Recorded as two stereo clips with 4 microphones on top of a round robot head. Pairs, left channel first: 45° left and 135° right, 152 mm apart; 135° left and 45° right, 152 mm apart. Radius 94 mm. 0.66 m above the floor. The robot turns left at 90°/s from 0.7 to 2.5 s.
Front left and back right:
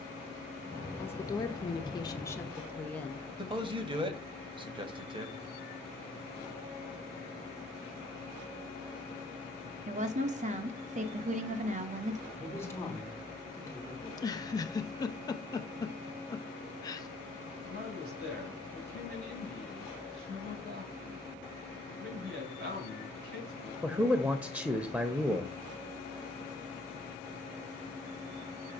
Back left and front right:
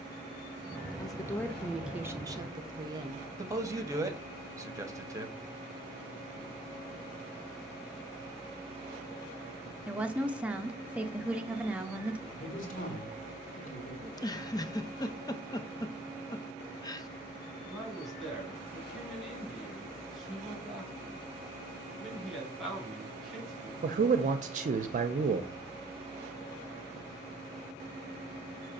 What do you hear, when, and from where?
1.0 s a woman speaking: 110° left, 0.9 m; by 3.3 s 25° right, 0.9 m
3.4 s a man speaking: 100° right, 1.3 m
9.9 s a woman speaking: 125° right, 0.9 m
12.3 s a man speaking: 115° left, 2 m
14.0 s a giggle: 90° left, 0.6 m
17.6 s a man speaking: 130° right, 4 m
23.8 s a man speaking: 60° right, 0.7 m